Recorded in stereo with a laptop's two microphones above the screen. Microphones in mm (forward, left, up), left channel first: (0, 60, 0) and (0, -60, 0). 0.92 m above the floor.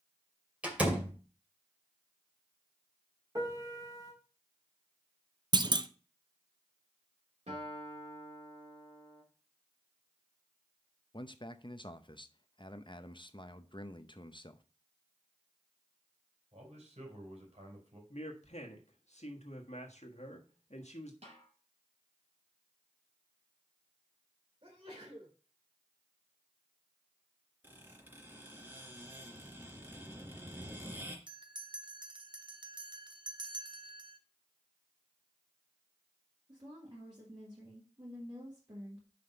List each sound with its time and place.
0.6 s a door slam: 10° right (ahead or behind), 2.5 m
3.4 s a piano: 30° right (ahead or behind), 3 m
5.5 s a clunk: 35° right (ahead or behind), 0.5 m
7.5 s a guitar: 65° right (ahead or behind), 3 m
11.1 s a man speaking: 45° left (ahead or behind), 0.6 m
16.5 s a man speaking: 65° right (ahead or behind), 3.5 m
18.1 s a man speaking: 70° left (ahead or behind), 1.4 m
21.2 s a snare drum: 60° right (ahead or behind), 4 m
24.6 s a sneeze: 45° right (ahead or behind), 2.5 m
27.6 s a squeak: 15° right (ahead or behind), 3 m
31.3 s a bell: 40° right (ahead or behind), 0.8 m
36.5 s a woman speaking: 40° right (ahead or behind), 1.7 m